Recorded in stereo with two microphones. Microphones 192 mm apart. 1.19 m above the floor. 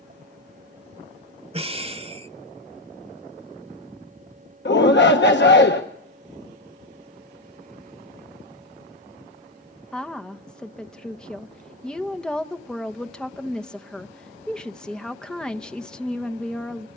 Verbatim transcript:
Ah, said Petruchio, you and all the world would talk amiss of her. You should see how kind she is to me when we are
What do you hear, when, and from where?
1.5 s breathing: 30° right (ahead or behind), 0.6 m
4.7 s a shout: 65° left (ahead or behind), 1.1 m
9.9 s a woman speaking: 5° left (ahead or behind), 0.9 m